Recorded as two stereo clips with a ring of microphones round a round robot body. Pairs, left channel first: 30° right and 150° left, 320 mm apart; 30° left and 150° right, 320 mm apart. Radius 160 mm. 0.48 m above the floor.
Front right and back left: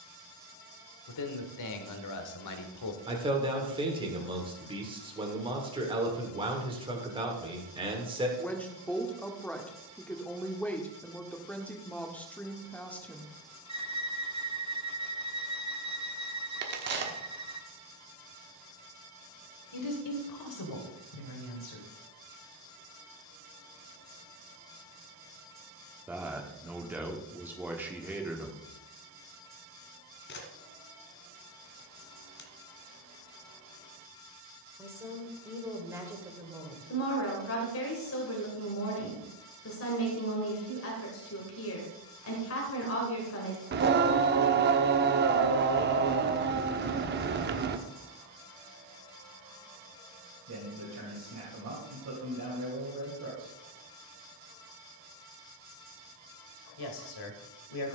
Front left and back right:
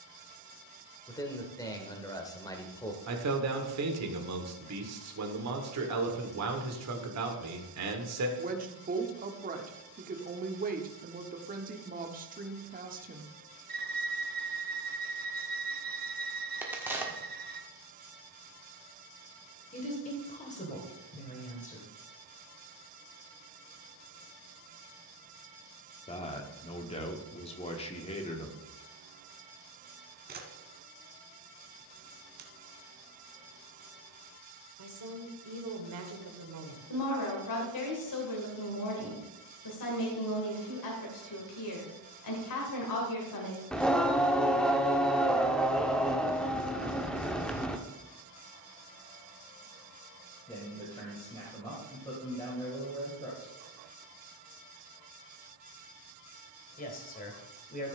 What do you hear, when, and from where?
1.1 s a man speaking: 50° right, 1.3 m
3.1 s a man speaking: 140° right, 1.8 m
8.4 s a woman speaking: 110° right, 1.1 m
13.7 s a violin: 155° right, 0.9 m
16.6 s a crack: 130° left, 1.4 m
19.7 s a woman speaking: 35° right, 2.5 m
26.1 s a man speaking: 75° left, 1.1 m
30.3 s a camera shutter: 90° right, 1.5 m
34.8 s a woman speaking: 130° right, 2 m
36.9 s a woman speaking: 15° left, 2 m
43.7 s singing: 115° left, 0.7 m
50.5 s a man speaking: 110° left, 3 m
56.8 s a man speaking: 35° right, 1.9 m